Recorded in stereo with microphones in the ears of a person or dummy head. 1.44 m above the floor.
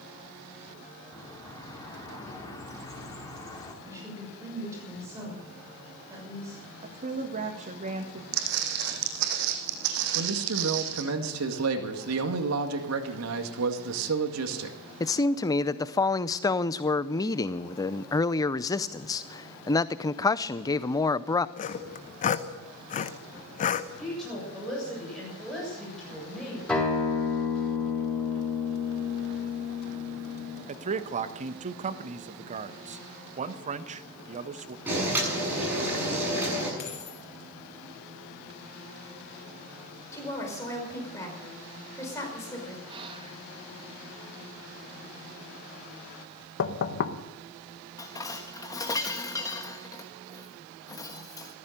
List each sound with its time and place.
1.1 s a bird: 20° left (ahead or behind), 2.5 m
3.8 s a woman speaking: 20° right (ahead or behind), 6 m
6.8 s a woman speaking: 35° right (ahead or behind), 1.8 m
8.3 s footsteps: 55° right (ahead or behind), 3 m; by 11.0 s 60° right (ahead or behind), 3 m
10.2 s a man speaking: 70° right (ahead or behind), 2 m
15.0 s a man speaking: 20° left (ahead or behind), 0.5 m
21.6 s sawing: 40° left (ahead or behind), 0.8 m
24.0 s a woman speaking: centre (ahead or behind), 8 m
26.7 s a guitar: 10° left (ahead or behind), 4 m
30.7 s a man speaking: 30° right (ahead or behind), 1.1 m
34.9 s boiling: 10° right (ahead or behind), 9 m
36.8 s a dropped coin: 65° left (ahead or behind), 5 m
40.1 s a woman speaking: 15° left (ahead or behind), 4.5 m
42.9 s whispering: 30° right (ahead or behind), 2 m
46.6 s knocking: 55° left (ahead or behind), 1.1 m
48.0 s dishes clattering: 20° left (ahead or behind), 1.3 m